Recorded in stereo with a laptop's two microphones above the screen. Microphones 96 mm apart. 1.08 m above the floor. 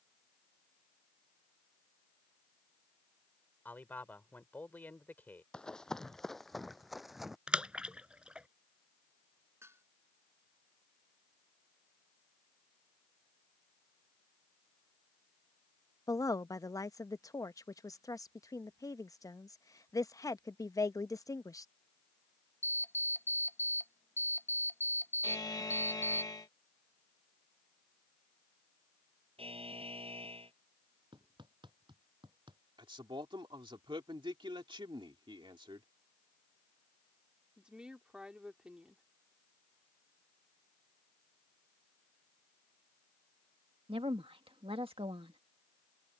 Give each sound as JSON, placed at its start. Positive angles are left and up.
{"t": 3.6, "sound": "a man speaking", "side_deg": 20}
{"t": 5.5, "sound": "running footsteps", "side_deg": 10}
{"t": 7.5, "sound": "a splash", "side_deg": -10}
{"t": 9.6, "sound": "dishes clattering", "side_deg": -25}
{"t": 16.1, "sound": "a woman speaking", "side_deg": 35}
{"t": 22.6, "sound": "an alarm clock", "side_deg": 20}
{"t": 25.2, "sound": "a buzzer", "side_deg": 40}
{"t": 29.4, "sound": "a buzzer", "side_deg": -85}
{"t": 31.1, "sound": "hammering", "side_deg": -55}
{"t": 32.8, "sound": "a man speaking", "side_deg": -60}
{"t": 37.6, "sound": "a woman speaking", "side_deg": -10}
{"t": 43.9, "sound": "a woman speaking", "side_deg": -70}